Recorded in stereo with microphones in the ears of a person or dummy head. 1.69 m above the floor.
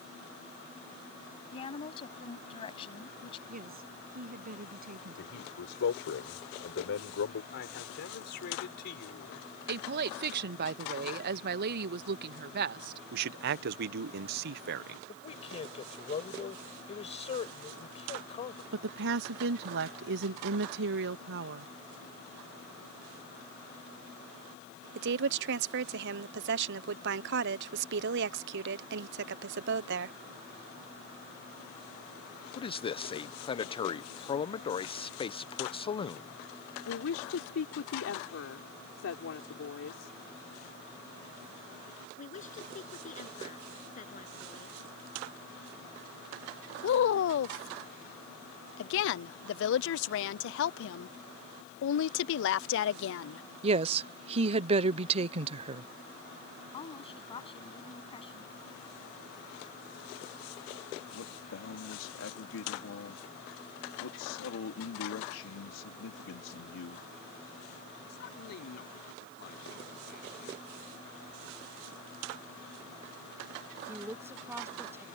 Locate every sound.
1.5 s a woman speaking: 35° left (ahead or behind)
3.5 s a woman speaking: 50° right (ahead or behind)
5.2 s a man speaking: 70° left (ahead or behind)
7.5 s a man speaking: 60° left (ahead or behind)
9.7 s a woman speaking: 50° right (ahead or behind)
13.1 s a man speaking: 60° right (ahead or behind)
15.1 s a man speaking: 35° left (ahead or behind)
18.7 s a woman speaking: 70° right (ahead or behind)
24.9 s a woman speaking: 60° right (ahead or behind)
32.5 s a man speaking: 25° left (ahead or behind)
36.9 s a woman speaking: 80° left
42.2 s a woman speaking: 40° left (ahead or behind)
46.8 s a woman speaking: 75° left (ahead or behind)
53.6 s a woman speaking: 35° right (ahead or behind)
56.7 s a woman speaking: 30° left (ahead or behind)
61.1 s a man speaking: 85° left
68.1 s a man speaking: 55° left (ahead or behind)
73.9 s a woman speaking: 15° right (ahead or behind)